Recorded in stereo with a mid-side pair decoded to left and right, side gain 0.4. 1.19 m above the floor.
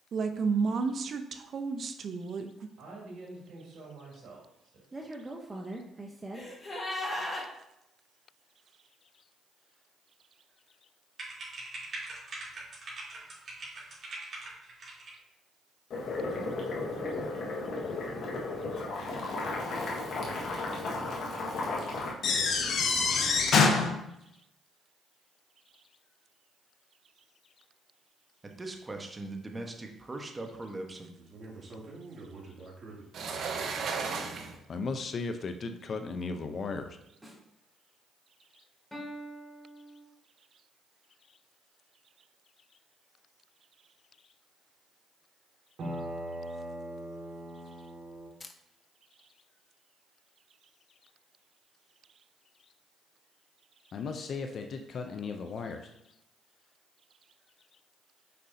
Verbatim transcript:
like a monster toadstool. It... I begin to think so myself. Let her go, Father, I said. At this question, the domestic pursed up her lips and... I must see if they did cut any of the wires. I must see if they did cut any of the wires.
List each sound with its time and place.
0.1 s a woman speaking: 55° right, 0.7 m
2.8 s a woman speaking: 65° right, 3.5 m
4.9 s a woman speaking: 20° right, 0.9 m
6.3 s a gasp: 35° left, 3 m
11.2 s typing on a keyboard: 45° right, 3 m
15.9 s boiling: 70° left, 1.5 m
22.2 s a door slam: 70° left, 0.9 m
28.4 s a man speaking: 20° right, 1.2 m
31.2 s a man speaking: 40° right, 2.5 m
33.1 s a sliding door: 65° right, 1.0 m
34.7 s a man speaking: 50° left, 0.7 m
37.2 s a snare drum: 15° right, 3 m
38.9 s a guitar: 15° left, 2 m
45.8 s a piano: 60° right, 1.8 m
48.4 s a camera shutter: 25° left, 0.7 m
53.9 s a man speaking: 60° left, 0.6 m